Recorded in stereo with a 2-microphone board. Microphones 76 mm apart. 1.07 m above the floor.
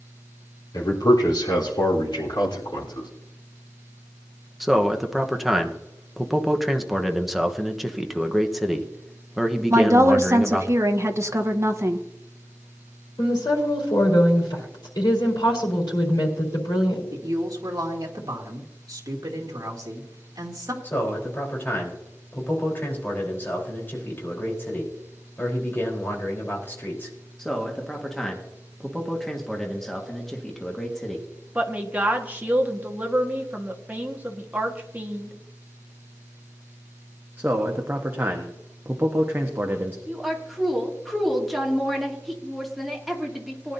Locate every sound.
0.7 s a man speaking: 70° left (ahead or behind), 3.5 m; by 3.1 s 80° left, 4 m
4.6 s a man speaking: 5° right (ahead or behind), 1.0 m
9.7 s a woman speaking: 40° right (ahead or behind), 1.1 m
13.2 s a woman speaking: 85° left, 4 m
17.1 s a woman speaking: 55° right (ahead or behind), 2.5 m
20.8 s a man speaking: 25° left (ahead or behind), 4 m
27.4 s a man speaking: 5° left (ahead or behind), 1.6 m
31.6 s a woman speaking: 25° right (ahead or behind), 1.6 m
37.4 s a man speaking: 30° right (ahead or behind), 1.2 m
40.1 s a woman speaking: centre (ahead or behind), 2.5 m